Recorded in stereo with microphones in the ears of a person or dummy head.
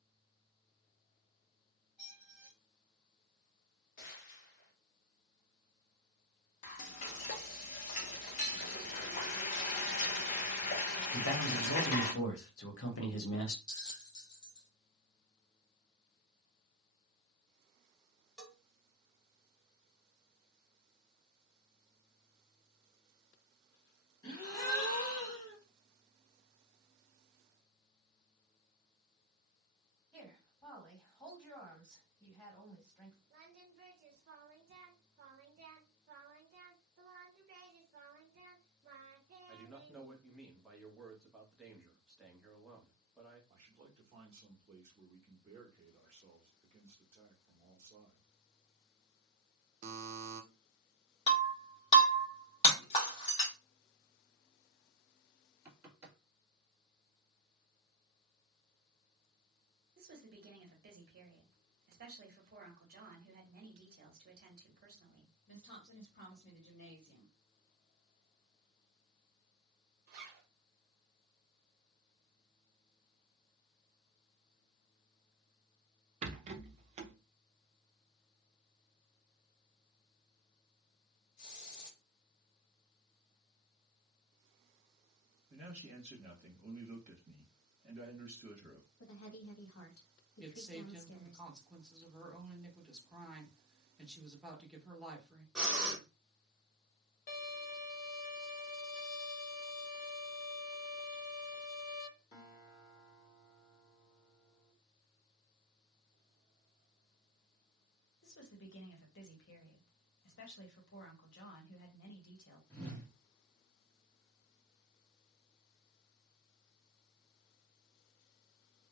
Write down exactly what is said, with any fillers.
He bound a golden forth to accompany his master. Here, Polly, hold your arms. You had only strength. London Bridge is falling down, falling down, falling down. The London Bridge is falling down. My I do not know what you mean by your words about the danger of staying here alone, but I... I should like to find some place where we can barricade ourselves against attack from all sides. This was the beginning of a busy period, especially for poor Uncle John, who had many details to attend to personally. Miss Thompson has promised me the gymnasium. But now she answered nothing, only looked at me, and I understood her. With a heavy, heavy heart, it saved him from the consequences of her own iniquitous crime, and she was about to give her life for him. This was the beginning of a busy period, especially for poor Uncle John, who had many details.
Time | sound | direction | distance
2.0 | a squeak | 10° right (ahead or behind) | 1.6 m
4.0 | a gunshot | 40° left (ahead or behind) | 0.7 m
6.6 | frying | 40° left (ahead or behind) | 0.5 m
11.1 | a man speaking | 65° left (ahead or behind) | 0.8 m
13.7 | a bell | 25° left (ahead or behind) | 0.5 m
18.4 | a bell | centre (ahead or behind) | 1.3 m
24.2 | a gasp | 25° left (ahead or behind) | 0.9 m
30.1 | a woman speaking | 15° left (ahead or behind) | 1.5 m
33.3 | singing | 50° right (ahead or behind) | 0.9 m
39.5 | a man speaking | 5° left (ahead or behind) | 0.8 m
43.5 | a man speaking | 25° right (ahead or behind) | 1.1 m
49.8 | a buzzer | 45° right (ahead or behind) | 0.6 m
51.3 | breaking glass | 35° left (ahead or behind) | 1.0 m
55.6 | knocking | 15° right (ahead or behind) | 1.5 m
60.0 | a woman speaking | 45° right (ahead or behind) | 1.1 m
65.5 | a woman speaking | 45° left (ahead or behind) | 0.8 m
70.1 | a zipper | 55° right (ahead or behind) | 0.7 m
76.2 | a rattle | 40° right (ahead or behind) | 0.6 m
81.4 | a hiss | 45° left (ahead or behind) | 1.1 m
85.5 | a man speaking | 20° right (ahead or behind) | 1.0 m
89.0 | a woman speaking | 85° left | 0.8 m
90.4 | a woman speaking | centre (ahead or behind) | 1.1 m
95.5 | breathing | 5° left (ahead or behind) | 1.2 m
97.3 | a violin | 50° left (ahead or behind) | 0.9 m
102.3 | a guitar | 30° left (ahead or behind) | 1.3 m
108.2 | a woman speaking | 60° left (ahead or behind) | 0.8 m
112.7 | a whoosh | 5° left (ahead or behind) | 0.9 m